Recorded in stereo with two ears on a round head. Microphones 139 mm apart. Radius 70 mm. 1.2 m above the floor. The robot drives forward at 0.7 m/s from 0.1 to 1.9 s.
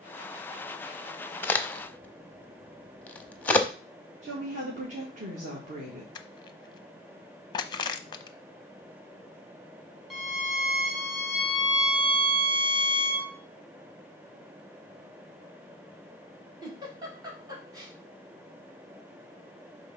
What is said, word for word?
Show me how the projector is operated.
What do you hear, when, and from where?
1.4 s a crack: 15° left (ahead or behind), 0.6 m; by 3.7 s 10° left (ahead or behind), 0.8 m
4.2 s a woman speaking: 55° right (ahead or behind), 1.6 m
6.2 s crushing: 30° left (ahead or behind), 0.6 m
10.1 s a violin: centre (ahead or behind), 2 m
16.6 s a giggle: 25° right (ahead or behind), 1.8 m